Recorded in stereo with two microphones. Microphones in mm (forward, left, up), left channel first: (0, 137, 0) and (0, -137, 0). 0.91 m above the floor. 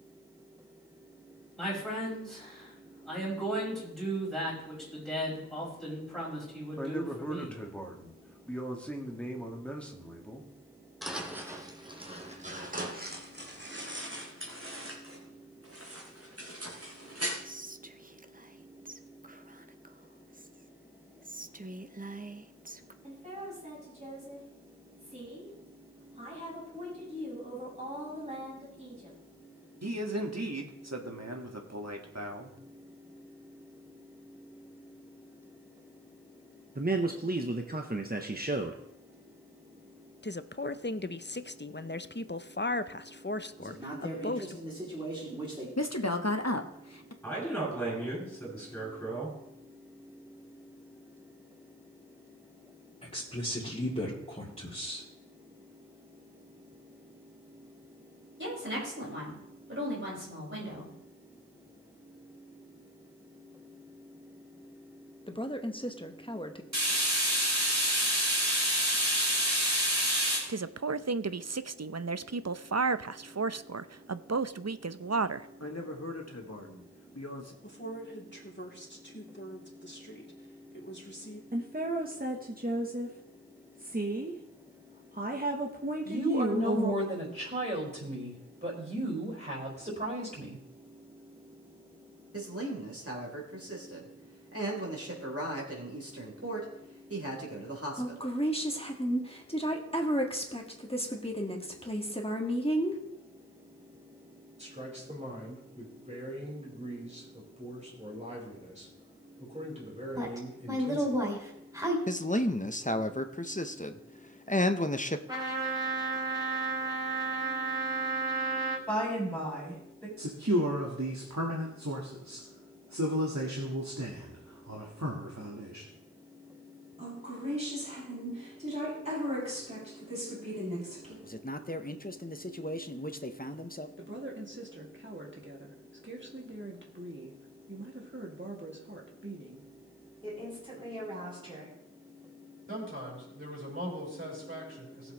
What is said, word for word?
My friends, I am going to do that which the dead often promised he would I do never for heard me. of Ted Barton. Beyond seeing the name on a medicine label. Streetlight Chronicles. Streetlight. And Pharaoh said to Joseph, "See, I have appointed you over all the land of Egypt." "He is indeed," said the man with a polite bow. The man was pleased with the confidence that she showed. "'Tis a poor thing to be sixty when there's people far past fourscore." Not their interest in the situation in which they... Mister Bell got up. "I do not blame you," said the Scarecrow. "Explicit liber quantus." "Yes, an excellent one, but only one small window." The brother and sister cowered to... "'Tis a poor thing to be sixty when there's people far past fourscore, a boast weak as water." I never heard of Ted Barton. Beyond... Before it had traversed two-thirds of the street, it was received... And Pharaoh said to Joseph, "See, I have appointed you... You are no over... more than a child to me, but you have surprised me." His lameness, however, persisted. And when the ship arrived at an eastern port, he had to go to the hospital. Oh, gracious heaven, did I ever expect that this would be the next place of our meeting? Strikes the mind with varying degrees of force or liveliness, according to the varying... But, my little wife, how... His lameness, however, persisted. And when the ship... By and by, secure of these permanent sources, civilization will stand on a firmer foundation. Oh, gracious heaven, did I ever expect that this would be the next... Was it not their interest in the situation in which they found themselves? The brother and sister cowered together, scarcely daring to breathe. You might have heard Barbara's heart beating. It instantly aroused her. Sometimes there was a mumble of satisfaction as the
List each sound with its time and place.
1.6 s a man speaking: centre (ahead or behind), 5 m
6.8 s a man speaking: 5° left (ahead or behind), 1.7 m
11.0 s footsteps: centre (ahead or behind), 1.5 m; by 17.3 s 60° right (ahead or behind), 4 m
17.4 s whispering: 30° right (ahead or behind), 0.7 m
23.0 s a woman speaking: 25° right (ahead or behind), 5.5 m
29.8 s a man speaking: 70° right (ahead or behind), 1.6 m
36.8 s a man speaking: 35° right (ahead or behind), 0.8 m
40.2 s a woman speaking: 40° left (ahead or behind), 0.5 m
43.6 s a man speaking: 15° right (ahead or behind), 2.5 m
45.8 s a woman speaking: 65° left (ahead or behind), 1.1 m
47.2 s a man speaking: 5° left (ahead or behind), 6.5 m
53.0 s a woman speaking: 25° left (ahead or behind), 2.5 m
58.4 s a woman speaking: 45° right (ahead or behind), 5 m
65.3 s a woman speaking: 20° left (ahead or behind), 1.0 m
66.7 s frying: 75° right (ahead or behind), 5 m
70.5 s a woman speaking: 65° right (ahead or behind), 0.5 m
75.6 s a man speaking: 65° left (ahead or behind), 1.8 m
77.6 s a woman speaking: 40° left (ahead or behind), 2.5 m
81.5 s a woman speaking: 30° right (ahead or behind), 1.0 m
86.0 s a woman speaking: 35° right (ahead or behind), 4.5 m
92.3 s a man speaking: 55° right (ahead or behind), 3.5 m
98.0 s a woman speaking: 20° left (ahead or behind), 1.7 m
104.6 s a man speaking: 25° right (ahead or behind), 4.5 m
110.2 s a woman speaking: 10° right (ahead or behind), 3.5 m
112.1 s a man speaking: 30° left (ahead or behind), 0.7 m
115.3 s a trumpet: 15° right (ahead or behind), 2.5 m
118.9 s a woman speaking: 5° left (ahead or behind), 5 m
120.2 s a man speaking: 80° right, 1.6 m
127.0 s a woman speaking: 25° right (ahead or behind), 6 m
131.2 s a man speaking: 30° left (ahead or behind), 0.8 m
134.0 s a woman speaking: 45° right (ahead or behind), 2 m
140.2 s a woman speaking: 20° right (ahead or behind), 7.5 m
142.7 s a man speaking: 45° right (ahead or behind), 5 m